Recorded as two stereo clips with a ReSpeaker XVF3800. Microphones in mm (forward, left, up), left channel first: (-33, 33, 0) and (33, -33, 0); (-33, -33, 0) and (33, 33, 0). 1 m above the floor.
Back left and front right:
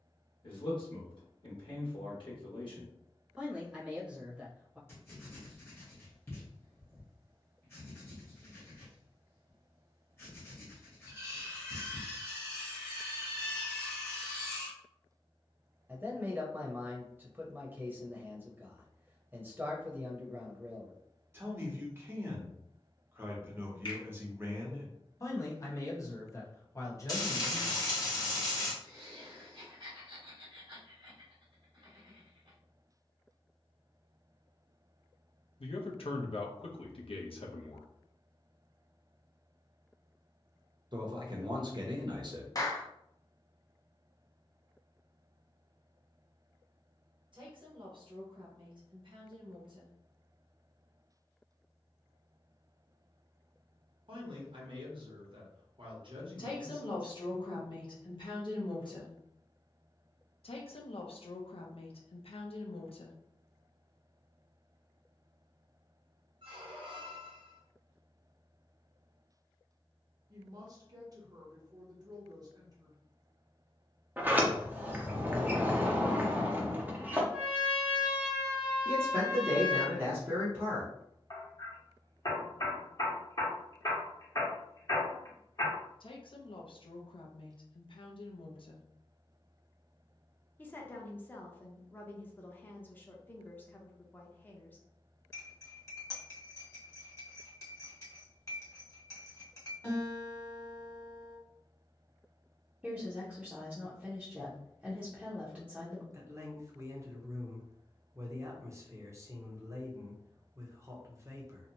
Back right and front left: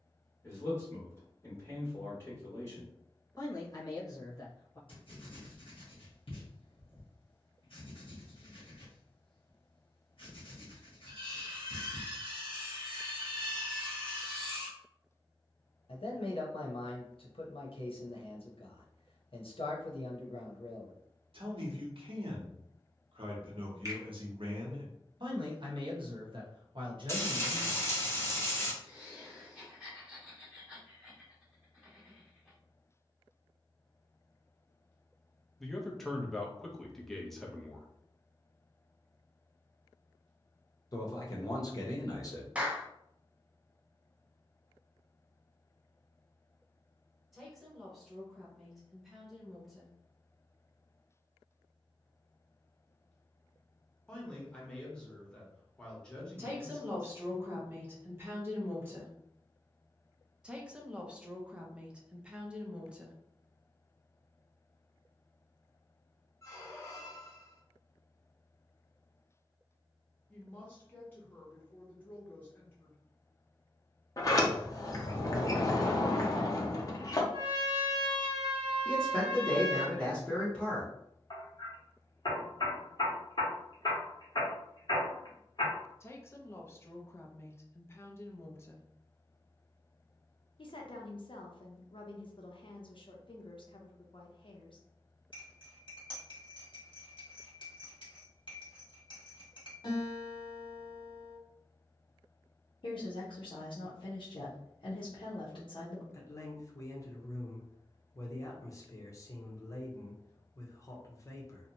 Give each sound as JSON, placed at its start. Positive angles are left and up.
{"t": 0.4, "sound": "a man speaking", "azimuth_deg": 165, "distance_m": 1.1}
{"t": 3.4, "sound": "a man speaking", "azimuth_deg": -115, "distance_m": 1.0}
{"t": 4.9, "sound": "writing", "azimuth_deg": -160, "distance_m": 1.0}
{"t": 11.1, "sound": "cutlery clinking", "azimuth_deg": 15, "distance_m": 0.9}
{"t": 15.9, "sound": "a man speaking", "azimuth_deg": -115, "distance_m": 0.7}
{"t": 21.3, "sound": "a man speaking", "azimuth_deg": 20, "distance_m": 0.9}
{"t": 23.9, "sound": "a finger snap", "azimuth_deg": 100, "distance_m": 1.0}
{"t": 25.2, "sound": "a man speaking", "azimuth_deg": 80, "distance_m": 0.9}
{"t": 27.1, "sound": "frying", "azimuth_deg": 170, "distance_m": 1.1}
{"t": 28.8, "sound": "laughter", "azimuth_deg": -40, "distance_m": 1.1}
{"t": 35.6, "sound": "a man speaking", "azimuth_deg": 140, "distance_m": 0.6}
{"t": 40.9, "sound": "a man speaking", "azimuth_deg": -85, "distance_m": 0.7}
{"t": 42.5, "sound": "a clap", "azimuth_deg": 110, "distance_m": 0.6}
{"t": 47.3, "sound": "a woman speaking", "azimuth_deg": -45, "distance_m": 1.2}
{"t": 54.1, "sound": "a man speaking", "azimuth_deg": -55, "distance_m": 0.9}
{"t": 56.4, "sound": "a woman speaking", "azimuth_deg": 110, "distance_m": 1.0}
{"t": 60.4, "sound": "a woman speaking", "azimuth_deg": 125, "distance_m": 0.6}
{"t": 66.4, "sound": "a squeak", "azimuth_deg": -75, "distance_m": 0.6}
{"t": 70.3, "sound": "a woman speaking", "azimuth_deg": -70, "distance_m": 0.8}
{"t": 74.2, "sound": "a sliding door", "azimuth_deg": -110, "distance_m": 0.5}
{"t": 77.3, "sound": "a trumpet", "azimuth_deg": 30, "distance_m": 0.7}
{"t": 78.8, "sound": "a man speaking", "azimuth_deg": -70, "distance_m": 0.9}
{"t": 81.3, "sound": "hammering", "azimuth_deg": -175, "distance_m": 1.0}
{"t": 86.0, "sound": "a woman speaking", "azimuth_deg": 160, "distance_m": 0.5}
{"t": 90.6, "sound": "a woman speaking", "azimuth_deg": -155, "distance_m": 0.6}
{"t": 95.3, "sound": "cutlery clinking", "azimuth_deg": -170, "distance_m": 1.3}
{"t": 99.8, "sound": "a guitar", "azimuth_deg": -165, "distance_m": 1.3}
{"t": 102.8, "sound": "a woman speaking", "azimuth_deg": -120, "distance_m": 0.6}
{"t": 106.1, "sound": "a man speaking", "azimuth_deg": -90, "distance_m": 0.7}